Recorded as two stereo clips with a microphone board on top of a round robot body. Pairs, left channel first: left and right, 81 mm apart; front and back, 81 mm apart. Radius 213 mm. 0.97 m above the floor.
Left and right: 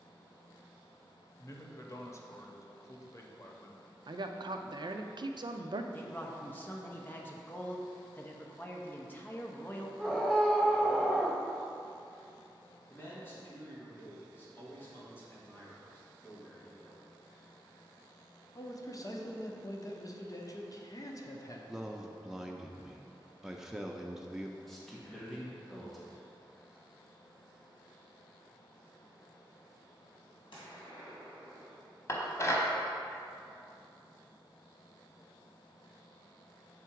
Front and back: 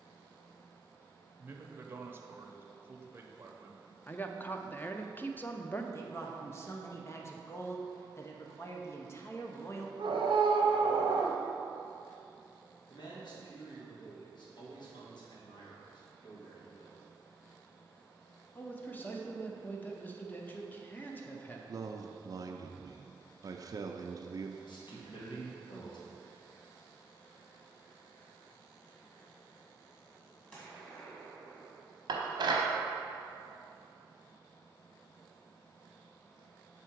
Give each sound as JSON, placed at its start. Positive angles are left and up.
{"t": 1.4, "sound": "a man speaking", "azimuth_deg": 125, "distance_m": 1.0}
{"t": 4.1, "sound": "a woman speaking", "azimuth_deg": -65, "distance_m": 0.5}
{"t": 5.9, "sound": "a man speaking", "azimuth_deg": 35, "distance_m": 0.9}
{"t": 10.0, "sound": "a scream", "azimuth_deg": 175, "distance_m": 1.0}
{"t": 12.9, "sound": "a man speaking", "azimuth_deg": 25, "distance_m": 1.5}
{"t": 18.6, "sound": "a man speaking", "azimuth_deg": 60, "distance_m": 1.0}
{"t": 21.7, "sound": "a man speaking", "azimuth_deg": -170, "distance_m": 0.6}
{"t": 24.7, "sound": "a man speaking", "azimuth_deg": 5, "distance_m": 1.5}
{"t": 30.5, "sound": "a gunshot", "azimuth_deg": 75, "distance_m": 1.7}
{"t": 32.1, "sound": "dishes clattering", "azimuth_deg": 145, "distance_m": 0.8}